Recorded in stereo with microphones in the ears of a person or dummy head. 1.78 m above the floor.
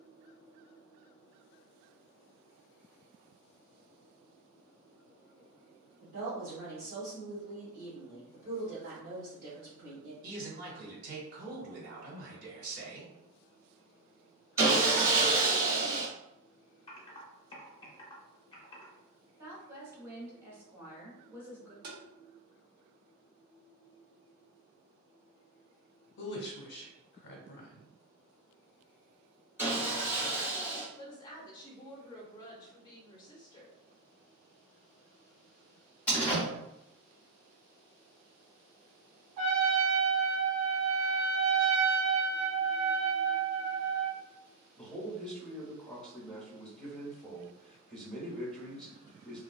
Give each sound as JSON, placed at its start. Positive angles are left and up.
{"t": 6.0, "sound": "a woman speaking", "side_deg": -65, "distance_m": 1.1}
{"t": 10.2, "sound": "a man speaking", "side_deg": -65, "distance_m": 1.8}
{"t": 14.6, "sound": "sawing", "side_deg": -20, "distance_m": 0.8}
{"t": 16.9, "sound": "typing on a keyboard", "side_deg": 25, "distance_m": 0.8}
{"t": 19.4, "sound": "a woman speaking", "side_deg": -15, "distance_m": 0.9}
{"t": 21.8, "sound": "tapping", "side_deg": -55, "distance_m": 0.8}
{"t": 26.2, "sound": "a woman speaking", "side_deg": 60, "distance_m": 0.7}
{"t": 29.6, "sound": "sawing", "side_deg": -15, "distance_m": 0.9}
{"t": 30.9, "sound": "a woman speaking", "side_deg": 20, "distance_m": 0.5}
{"t": 36.1, "sound": "a door slam", "side_deg": 5, "distance_m": 1.2}
{"t": 39.4, "sound": "a trumpet", "side_deg": -40, "distance_m": 1.1}
{"t": 44.8, "sound": "a man speaking", "side_deg": 5, "distance_m": 1.1}